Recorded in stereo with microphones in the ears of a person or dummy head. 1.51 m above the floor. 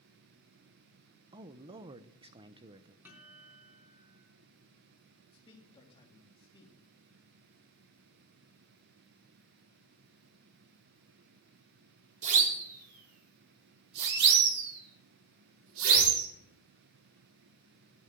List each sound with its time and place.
1.3 s a man speaking: 30° right (ahead or behind), 0.9 m
3.0 s a guitar: 10° right (ahead or behind), 4 m
5.3 s a man speaking: 25° left (ahead or behind), 3.5 m
12.2 s a siren: 40° right (ahead or behind), 4.5 m; by 16.3 s 80° right, 4.5 m